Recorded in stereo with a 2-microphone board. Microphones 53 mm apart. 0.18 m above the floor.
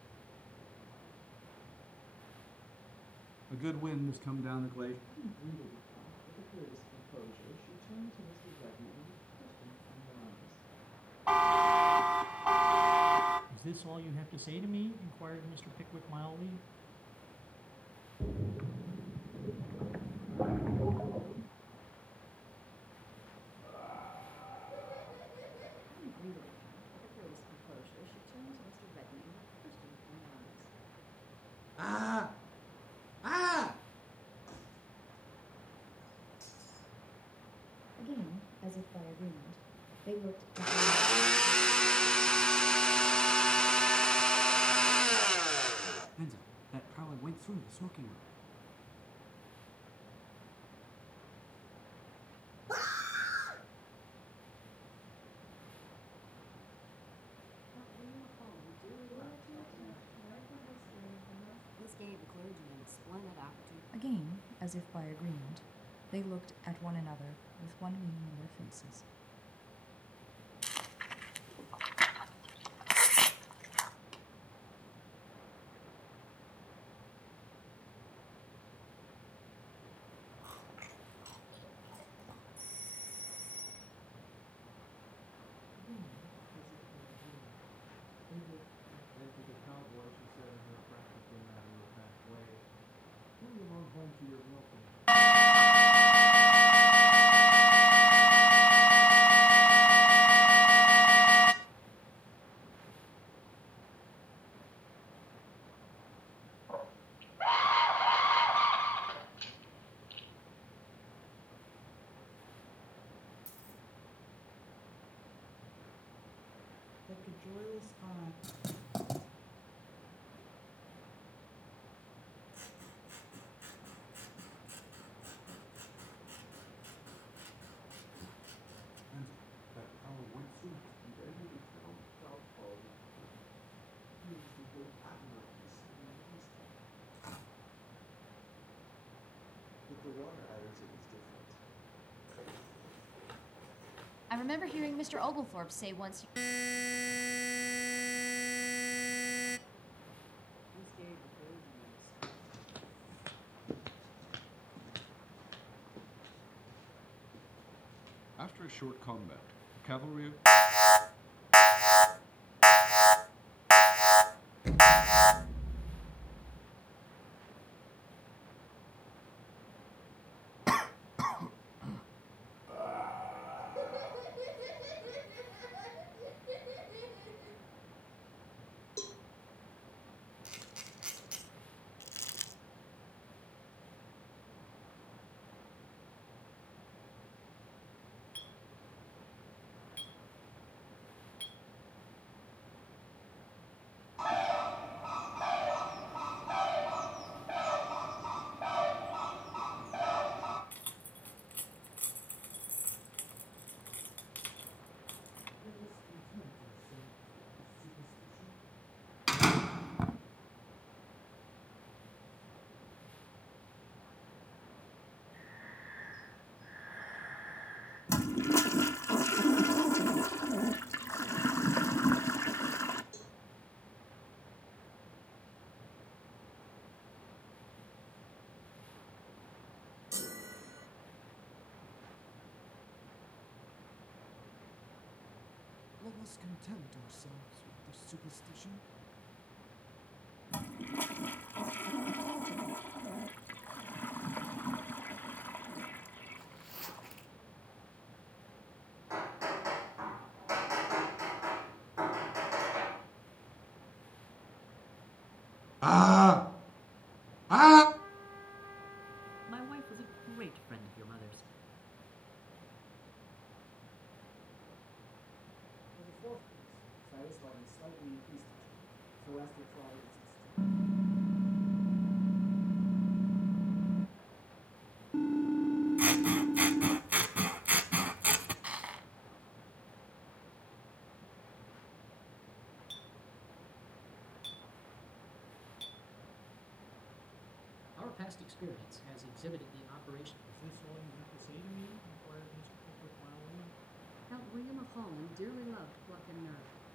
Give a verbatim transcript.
A good wind has come down the glacier. Is this all you have to say to me? Inquired Mister Pickwick mildly. Ah! Ah! Again, as if by agreement, they looked at the Hands up. That probably went through the smoking room. This gave the clergyman a splendid opportunity. Again, as if by agreement, they looked at one another with one meaning in their faces. To your welfare. Like a joyless eye. With the water adders, it was different. I remember hearing Mister Oglethorpe say once. This gave the clergyman. After a short combat, cavalry. Let us content ourselves with the superstition. Ah! Ah! My wife was a great friend of your mother's. For the fourth piece, Cyrus Vardon slightly increased the tone, so as to try its Our past experience has exhibited the operation. Is this all you have to say to me? Inquired Mister Pickwick mildly. Count William of Holland dearly loved pluck and nerve.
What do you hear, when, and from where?
3.5 s a man speaking: centre (ahead or behind), 1.3 m; by 5.0 s 50° right (ahead or behind), 2 m
5.1 s a woman speaking: 45° left (ahead or behind), 4.5 m
11.3 s a buzzer: 20° right (ahead or behind), 1.3 m
13.5 s a man speaking: 30° right (ahead or behind), 1.4 m
18.2 s a splash: 10° right (ahead or behind), 1.4 m
23.6 s laughter: 75° left (ahead or behind), 8 m
25.9 s a woman speaking: 30° right (ahead or behind), 4 m
31.8 s a scream: 5° right (ahead or behind), 2.5 m
34.5 s keys jangling: 65° left (ahead or behind), 8 m
38.0 s a woman speaking: 20° left (ahead or behind), 4.5 m
40.5 s a blender: 15° left (ahead or behind), 1.3 m
46.2 s a man speaking: 10° left (ahead or behind), 1.2 m
52.7 s a scream: 75° right (ahead or behind), 7.5 m
57.7 s a woman speaking: 50° left (ahead or behind), 6.5 m
59.1 s a woman speaking: 65° left (ahead or behind), 4 m
61.8 s a woman speaking: 35° right (ahead or behind), 1.4 m
63.9 s a woman speaking: 5° left (ahead or behind), 1.1 m
70.6 s chewing: 10° left (ahead or behind), 0.9 m
74.1 s tapping: 10° right (ahead or behind), 1.5 m
80.4 s chewing: 65° right (ahead or behind), 8 m
82.6 s a doorbell: 40° left (ahead or behind), 2.5 m
85.8 s a woman speaking: 30° right (ahead or behind), 3 m
89.1 s a man speaking: 50° left (ahead or behind), 2.5 m
95.1 s an alarm: 30° left (ahead or behind), 1.1 m
106.7 s a scream: 50° left (ahead or behind), 2 m
113.5 s a dropped coin: 75° left (ahead or behind), 9 m
117.1 s a woman speaking: 30° right (ahead or behind), 2.5 m
118.4 s writing: centre (ahead or behind), 5.5 m
122.5 s scissors: 45° right (ahead or behind), 2.5 m
129.1 s a man speaking: 35° right (ahead or behind), 6 m
131.0 s a man speaking: 80° left, 8 m
137.1 s tearing paper: 70° left (ahead or behind), 8 m
139.9 s a man speaking: 75° left (ahead or behind), 4 m
142.3 s a rattle: 30° right (ahead or behind), 5.5 m
144.3 s a woman speaking: centre (ahead or behind), 1.0 m
146.4 s a buzzer: centre (ahead or behind), 0.7 m
150.7 s a woman speaking: 30° left (ahead or behind), 3.5 m
152.2 s footsteps: 25° left (ahead or behind), 0.5 m; by 158.2 s 85° right, 5.5 m
158.4 s a man speaking: 20° left (ahead or behind), 1.3 m
160.4 s an alarm: 20° left (ahead or behind), 0.8 m
164.7 s an explosion: 5° right (ahead or behind), 2 m
170.7 s a cough: 5° right (ahead or behind), 1.1 m
172.7 s laughter: 60° right (ahead or behind), 8.5 m
179.0 s a cowbell: 60° left (ahead or behind), 2.5 m
180.4 s a camera shutter: 15° right (ahead or behind), 3 m
182.0 s crumpling: 55° left (ahead or behind), 0.7 m
188.3 s a clink: 30° left (ahead or behind), 1.9 m
194.2 s a bird: 10° right (ahead or behind), 5 m
200.7 s keys jangling: 35° left (ahead or behind), 1.2 m
205.6 s a man speaking: 70° left (ahead or behind), 6 m
209.3 s a door slam: 5° right (ahead or behind), 1.1 m
215.3 s breathing: 20° right (ahead or behind), 5 m
218.1 s a toilet flushing: 60° left (ahead or behind), 0.6 m
223.1 s a cowbell: 55° right (ahead or behind), 3 m
230.1 s a chime: 65° right (ahead or behind), 0.6 m
236.0 s a man speaking: 5° left (ahead or behind), 1.2 m
240.5 s a toilet flushing: 40° left (ahead or behind), 0.6 m
246.4 s a zipper: 5° left (ahead or behind), 3.5 m
249.1 s hammering: 70° right (ahead or behind), 5.5 m
255.8 s a scream: 5° right (ahead or behind), 2 m
257.9 s a trumpet: 85° right, 8 m
259.5 s a man speaking: 30° right (ahead or behind), 1.5 m
266.0 s a man speaking: 55° left (ahead or behind), 9.5 m
270.6 s typing on a keyboard: 15° left (ahead or behind), 1.1 m
276.0 s scissors: 30° right (ahead or behind), 0.8 m
278.6 s crushing: 25° right (ahead or behind), 1.3 m
282.9 s a clink: centre (ahead or behind), 3.5 m
288.0 s a man speaking: 5° right (ahead or behind), 3 m
290.5 s a man speaking: 45° left (ahead or behind), 2.5 m
294.3 s a woman speaking: 55° right (ahead or behind), 2 m